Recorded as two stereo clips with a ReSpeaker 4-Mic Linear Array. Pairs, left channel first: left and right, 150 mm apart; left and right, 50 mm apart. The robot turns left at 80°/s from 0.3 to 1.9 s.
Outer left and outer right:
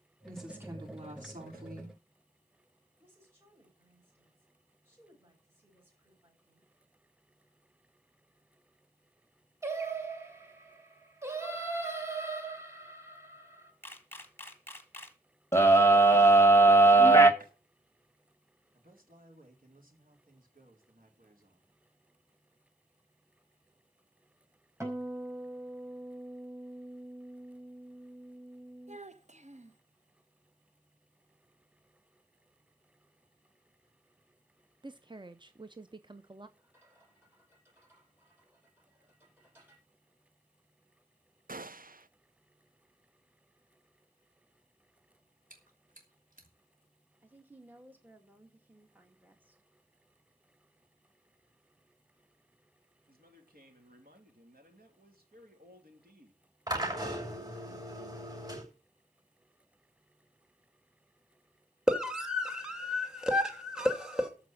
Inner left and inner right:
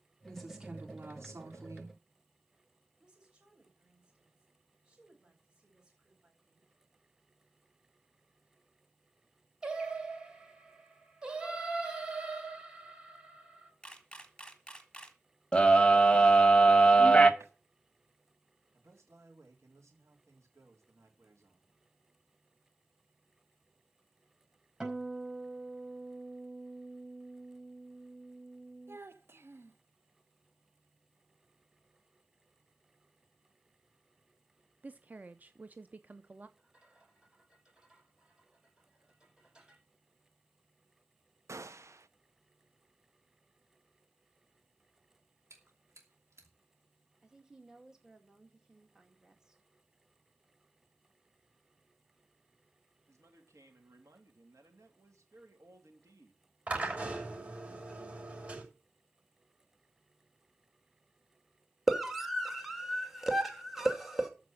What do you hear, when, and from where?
0.2 s a woman speaking: 10° left, 4 m; by 1.9 s 120° right, 4 m
3.0 s a woman speaking: 15° right (ahead or behind), 7 m
9.6 s singing: 15° right (ahead or behind), 2 m
13.8 s a camera shutter: 15° left (ahead or behind), 1.6 m
15.5 s a scream: 20° left (ahead or behind), 1.6 m
17.4 s a running tap: 70° right (ahead or behind), 4 m
18.7 s a man speaking: 70° right (ahead or behind), 3.5 m
24.8 s a guitar: 20° right (ahead or behind), 4.5 m
28.9 s a child speaking: 50° right (ahead or behind), 0.9 m
34.8 s a woman speaking: 30° right (ahead or behind), 0.6 m
36.6 s a rattle: 15° right (ahead or behind), 8 m
41.5 s a gunshot: 70° right (ahead or behind), 0.6 m
45.5 s chewing: 65° right (ahead or behind), 3 m
47.2 s a woman speaking: 10° right (ahead or behind), 2.5 m
53.1 s a man speaking: 85° right, 3 m
56.7 s a drill: 25° right (ahead or behind), 7 m
61.9 s a scream: 5° right (ahead or behind), 2.5 m